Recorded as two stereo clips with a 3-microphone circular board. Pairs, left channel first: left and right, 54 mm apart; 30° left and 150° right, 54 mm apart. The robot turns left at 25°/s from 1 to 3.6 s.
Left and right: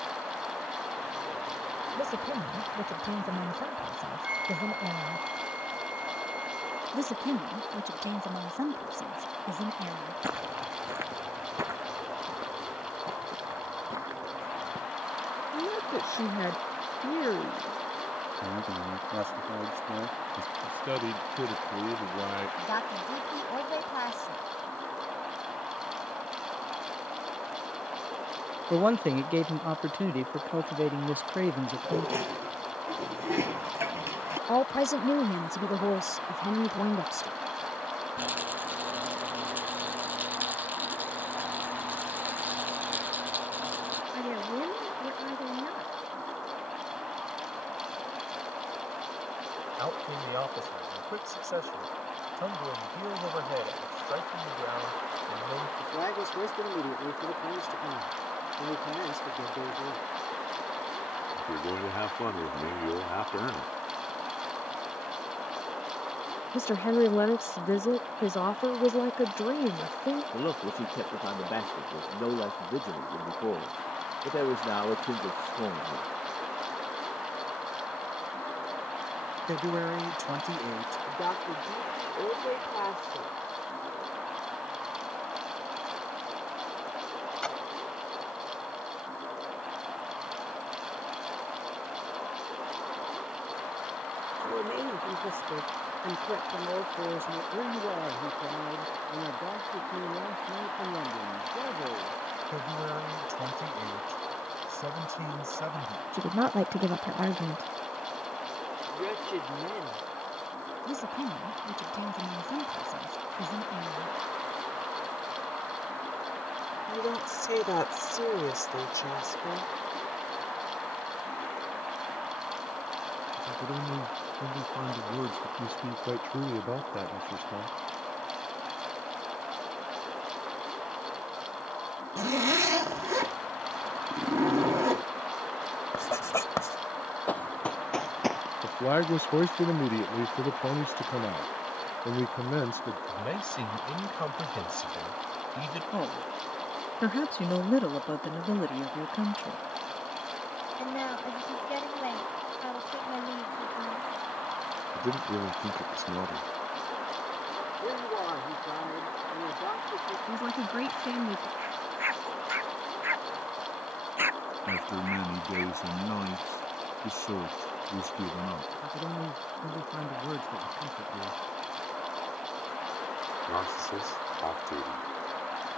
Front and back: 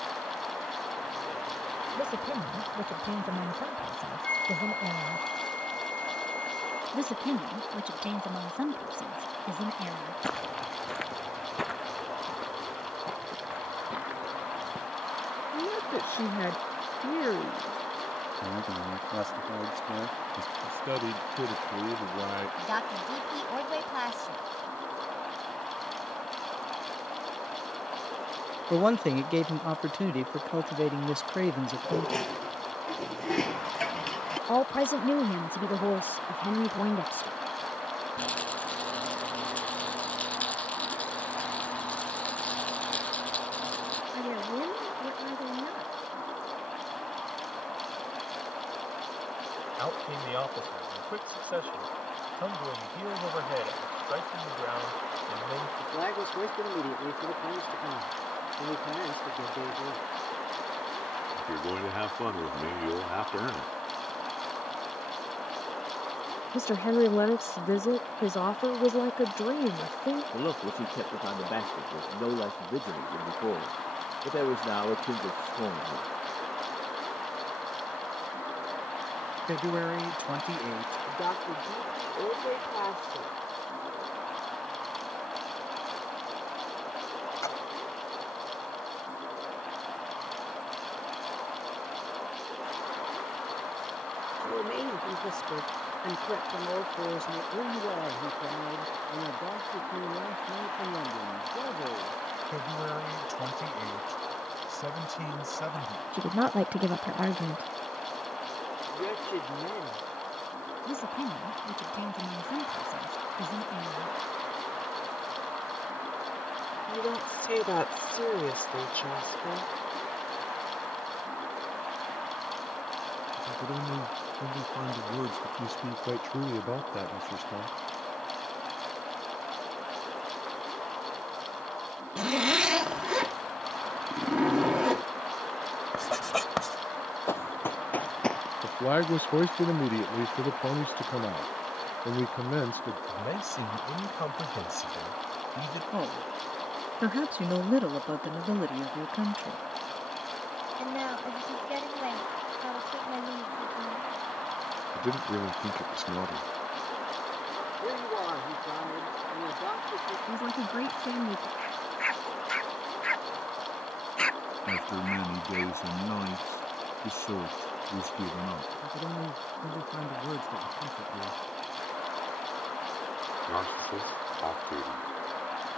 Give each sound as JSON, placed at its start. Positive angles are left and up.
{"t": 1.9, "sound": "a woman speaking", "azimuth_deg": -80}
{"t": 4.2, "sound": "a flute", "azimuth_deg": -30}
{"t": 6.9, "sound": "a woman speaking", "azimuth_deg": -85}
{"t": 10.2, "sound": "footsteps", "azimuth_deg": -45}
{"t": 15.5, "sound": "a woman speaking", "azimuth_deg": 70}
{"t": 18.4, "sound": "a man speaking", "azimuth_deg": -55}
{"t": 20.6, "sound": "a man speaking", "azimuth_deg": -135}
{"t": 22.6, "sound": "a woman speaking", "azimuth_deg": 120}
{"t": 28.7, "sound": "a man speaking", "azimuth_deg": -85}
{"t": 31.8, "sound": "dishes clattering", "azimuth_deg": -50}
{"t": 34.5, "sound": "a woman speaking", "azimuth_deg": 80}
{"t": 38.2, "sound": "a rattle", "azimuth_deg": -35}
{"t": 44.1, "sound": "a woman speaking", "azimuth_deg": -130}
{"t": 49.8, "sound": "a man speaking", "azimuth_deg": -90}
{"t": 55.8, "sound": "a man speaking", "azimuth_deg": 90}
{"t": 61.4, "sound": "a man speaking", "azimuth_deg": 125}
{"t": 66.5, "sound": "a woman speaking", "azimuth_deg": 55}
{"t": 70.3, "sound": "a man speaking", "azimuth_deg": 65}
{"t": 79.5, "sound": "a man speaking", "azimuth_deg": -90}
{"t": 81.1, "sound": "a woman speaking", "azimuth_deg": 60}
{"t": 87.4, "sound": "a splash", "azimuth_deg": 15}
{"t": 94.4, "sound": "a woman speaking", "azimuth_deg": -50}
{"t": 97.5, "sound": "a man speaking", "azimuth_deg": -10}
{"t": 102.5, "sound": "a man speaking", "azimuth_deg": -60}
{"t": 106.1, "sound": "a woman speaking", "azimuth_deg": -100}
{"t": 108.9, "sound": "a man speaking", "azimuth_deg": -25}
{"t": 110.8, "sound": "a woman speaking", "azimuth_deg": 70}
{"t": 116.9, "sound": "a woman speaking", "azimuth_deg": 90}
{"t": 123.4, "sound": "a man speaking", "azimuth_deg": -135}
{"t": 125.6, "sound": "a man speaking", "azimuth_deg": -60}
{"t": 132.2, "sound": "a zipper", "azimuth_deg": -80}
{"t": 135.9, "sound": "writing", "azimuth_deg": 115}
{"t": 137.3, "sound": "running footsteps", "azimuth_deg": 45}
{"t": 138.6, "sound": "a man speaking", "azimuth_deg": 70}
{"t": 143.1, "sound": "a man speaking", "azimuth_deg": 20}
{"t": 145.9, "sound": "a woman speaking", "azimuth_deg": 150}
{"t": 150.8, "sound": "a woman speaking", "azimuth_deg": 145}
{"t": 154.9, "sound": "a man speaking", "azimuth_deg": -70}
{"t": 157.8, "sound": "a man speaking", "azimuth_deg": 95}
{"t": 160.3, "sound": "a woman speaking", "azimuth_deg": -10}
{"t": 161.6, "sound": "a dog barking", "azimuth_deg": -45}
{"t": 164.7, "sound": "a man speaking", "azimuth_deg": 60}
{"t": 168.7, "sound": "a man speaking", "azimuth_deg": 15}
{"t": 173.5, "sound": "a man speaking", "azimuth_deg": 80}